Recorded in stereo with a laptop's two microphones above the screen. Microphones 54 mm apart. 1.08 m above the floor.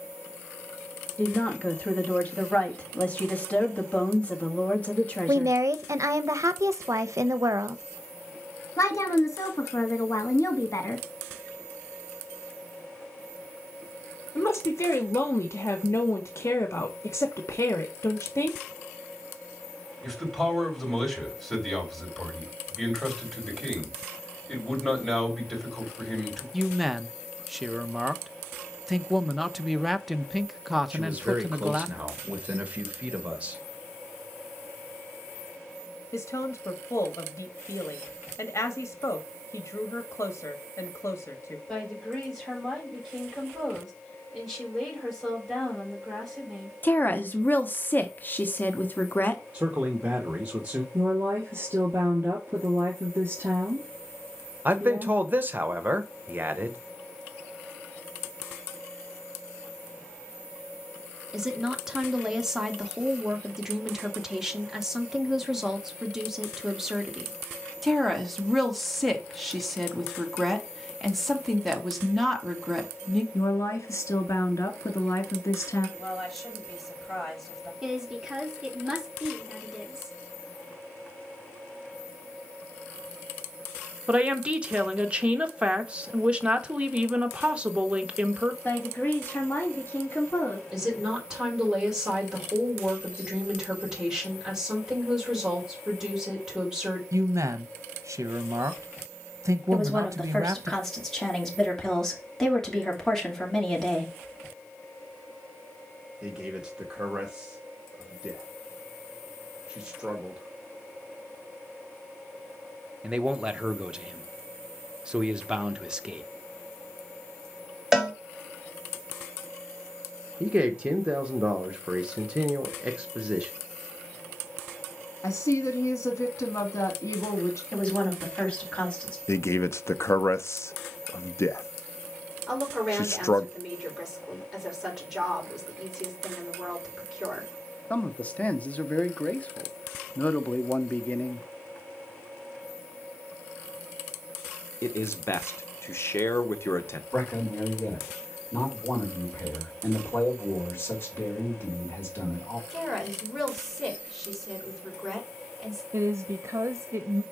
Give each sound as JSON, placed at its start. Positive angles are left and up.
{"t": 1.2, "sound": "a woman speaking", "side_deg": 25, "distance_m": 1.8}
{"t": 5.3, "sound": "a woman speaking", "side_deg": -70, "distance_m": 0.6}
{"t": 8.8, "sound": "a woman speaking", "side_deg": 70, "distance_m": 1.5}
{"t": 14.3, "sound": "a woman speaking", "side_deg": 65, "distance_m": 0.7}
{"t": 20.0, "sound": "a man speaking", "side_deg": 5, "distance_m": 4.5}
{"t": 26.5, "sound": "a man speaking", "side_deg": 0, "distance_m": 0.7}
{"t": 30.9, "sound": "a man speaking", "side_deg": -25, "distance_m": 1.6}
{"t": 36.1, "sound": "a woman speaking", "side_deg": 60, "distance_m": 1.8}
{"t": 41.7, "sound": "a woman speaking", "side_deg": -10, "distance_m": 4.5}
{"t": 46.8, "sound": "a woman speaking", "side_deg": 35, "distance_m": 0.9}
{"t": 49.5, "sound": "a man speaking", "side_deg": -25, "distance_m": 1.1}
{"t": 50.9, "sound": "a woman speaking", "side_deg": -50, "distance_m": 2.0}
{"t": 54.6, "sound": "a man speaking", "side_deg": -35, "distance_m": 0.9}
{"t": 61.3, "sound": "a woman speaking", "side_deg": -10, "distance_m": 1.6}
{"t": 67.8, "sound": "a woman speaking", "side_deg": 0, "distance_m": 2.0}
{"t": 73.3, "sound": "a woman speaking", "side_deg": 70, "distance_m": 2.0}
{"t": 76.0, "sound": "a woman speaking", "side_deg": 0, "distance_m": 5.0}
{"t": 77.8, "sound": "a woman speaking", "side_deg": -10, "distance_m": 2.5}
{"t": 84.1, "sound": "a woman speaking", "side_deg": -20, "distance_m": 1.2}
{"t": 88.6, "sound": "a woman speaking", "side_deg": 35, "distance_m": 2.5}
{"t": 90.7, "sound": "a woman speaking", "side_deg": -10, "distance_m": 4.0}
{"t": 97.1, "sound": "a man speaking", "side_deg": -70, "distance_m": 0.7}
{"t": 99.7, "sound": "a woman speaking", "side_deg": 10, "distance_m": 2.5}
{"t": 106.2, "sound": "a man speaking", "side_deg": -15, "distance_m": 1.7}
{"t": 113.0, "sound": "a man speaking", "side_deg": -15, "distance_m": 0.8}
{"t": 117.9, "sound": "a cowbell", "side_deg": -10, "distance_m": 1.8}
{"t": 120.4, "sound": "a man speaking", "side_deg": -20, "distance_m": 1.0}
{"t": 125.2, "sound": "a woman speaking", "side_deg": 70, "distance_m": 2.0}
{"t": 127.7, "sound": "a woman speaking", "side_deg": 20, "distance_m": 4.0}
{"t": 129.3, "sound": "a man speaking", "side_deg": 55, "distance_m": 0.5}
{"t": 132.5, "sound": "a woman speaking", "side_deg": -10, "distance_m": 4.0}
{"t": 137.9, "sound": "a man speaking", "side_deg": 25, "distance_m": 0.7}
{"t": 144.8, "sound": "a man speaking", "side_deg": 50, "distance_m": 0.7}
{"t": 147.1, "sound": "a man speaking", "side_deg": 45, "distance_m": 3.0}
{"t": 152.7, "sound": "a woman speaking", "side_deg": 0, "distance_m": 4.5}
{"t": 155.9, "sound": "a woman speaking", "side_deg": -60, "distance_m": 0.5}